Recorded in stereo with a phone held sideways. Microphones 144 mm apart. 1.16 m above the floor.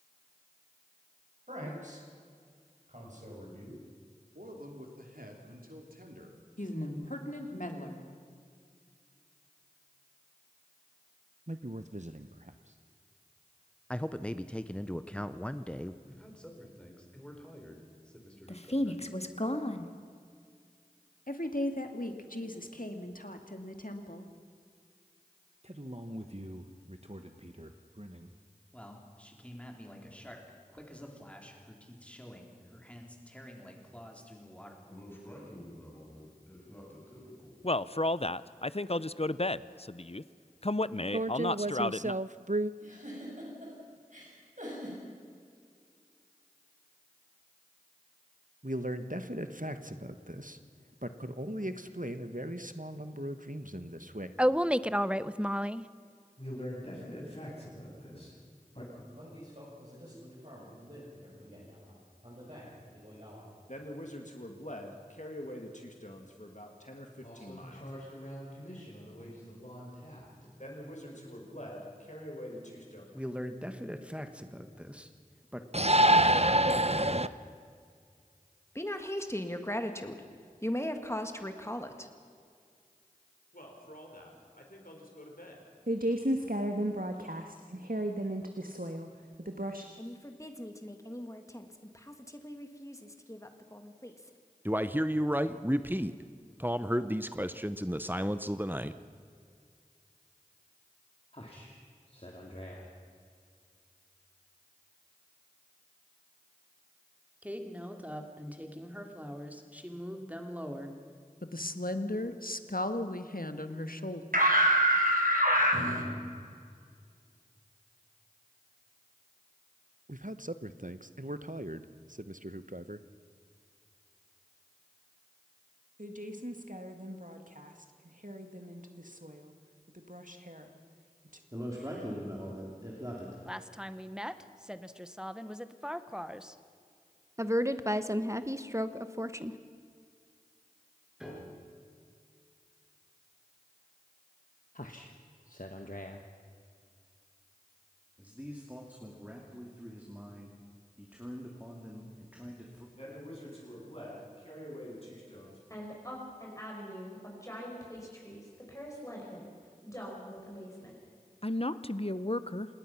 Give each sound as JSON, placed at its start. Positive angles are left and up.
{"t": 1.5, "sound": "a man speaking", "side_deg": -60, "distance_m": 6.0}
{"t": 4.3, "sound": "a man speaking", "side_deg": -85, "distance_m": 3.0}
{"t": 6.6, "sound": "a woman speaking", "side_deg": 65, "distance_m": 3.0}
{"t": 11.5, "sound": "a man speaking", "side_deg": -55, "distance_m": 0.7}
{"t": 13.9, "sound": "a man speaking", "side_deg": 5, "distance_m": 0.7}
{"t": 16.1, "sound": "a man speaking", "side_deg": 5, "distance_m": 4.0}
{"t": 18.5, "sound": "a woman speaking", "side_deg": 45, "distance_m": 1.7}
{"t": 21.3, "sound": "a woman speaking", "side_deg": 75, "distance_m": 2.0}
{"t": 25.6, "sound": "a man speaking", "side_deg": -45, "distance_m": 1.1}
{"t": 28.7, "sound": "a man speaking", "side_deg": 10, "distance_m": 3.5}
{"t": 34.9, "sound": "a man speaking", "side_deg": 15, "distance_m": 6.5}
{"t": 37.6, "sound": "a man speaking", "side_deg": 45, "distance_m": 0.6}
{"t": 41.1, "sound": "a woman speaking", "side_deg": -60, "distance_m": 0.5}
{"t": 42.8, "sound": "a giggle", "side_deg": -60, "distance_m": 6.5}
{"t": 48.6, "sound": "a man speaking", "side_deg": -70, "distance_m": 1.3}
{"t": 54.4, "sound": "a woman speaking", "side_deg": -10, "distance_m": 0.6}
{"t": 56.4, "sound": "a man speaking", "side_deg": 45, "distance_m": 9.5}
{"t": 59.1, "sound": "a man speaking", "side_deg": -50, "distance_m": 6.5}
{"t": 63.7, "sound": "a man speaking", "side_deg": 60, "distance_m": 2.0}
{"t": 67.2, "sound": "a man speaking", "side_deg": 60, "distance_m": 5.0}
{"t": 70.6, "sound": "a man speaking", "side_deg": 60, "distance_m": 6.0}
{"t": 73.1, "sound": "a man speaking", "side_deg": -10, "distance_m": 1.6}
{"t": 75.7, "sound": "a shout", "side_deg": -45, "distance_m": 0.7}
{"t": 78.8, "sound": "a woman speaking", "side_deg": 20, "distance_m": 1.8}
{"t": 83.5, "sound": "a man speaking", "side_deg": 85, "distance_m": 5.0}
{"t": 85.9, "sound": "a woman speaking", "side_deg": -85, "distance_m": 1.3}
{"t": 90.0, "sound": "a woman speaking", "side_deg": 20, "distance_m": 1.8}
{"t": 94.7, "sound": "a man speaking", "side_deg": -15, "distance_m": 0.6}
{"t": 101.3, "sound": "a man speaking", "side_deg": 45, "distance_m": 3.0}
{"t": 107.4, "sound": "a woman speaking", "side_deg": -10, "distance_m": 2.5}
{"t": 111.4, "sound": "a woman speaking", "side_deg": 85, "distance_m": 1.4}
{"t": 114.3, "sound": "a scream", "side_deg": -75, "distance_m": 5.0}
{"t": 120.1, "sound": "a man speaking", "side_deg": -65, "distance_m": 0.9}
{"t": 126.0, "sound": "a woman speaking", "side_deg": -65, "distance_m": 2.0}
{"t": 131.5, "sound": "a man speaking", "side_deg": -25, "distance_m": 3.0}
{"t": 133.4, "sound": "a woman speaking", "side_deg": -5, "distance_m": 1.0}
{"t": 137.4, "sound": "a woman speaking", "side_deg": -20, "distance_m": 1.0}
{"t": 141.2, "sound": "a piano", "side_deg": -5, "distance_m": 7.0}
{"t": 144.8, "sound": "a man speaking", "side_deg": 70, "distance_m": 1.3}
{"t": 148.2, "sound": "a man speaking", "side_deg": -10, "distance_m": 2.5}
{"t": 153.0, "sound": "a man speaking", "side_deg": 45, "distance_m": 9.0}
{"t": 155.7, "sound": "a woman speaking", "side_deg": 20, "distance_m": 5.0}
{"t": 161.4, "sound": "a woman speaking", "side_deg": 40, "distance_m": 0.8}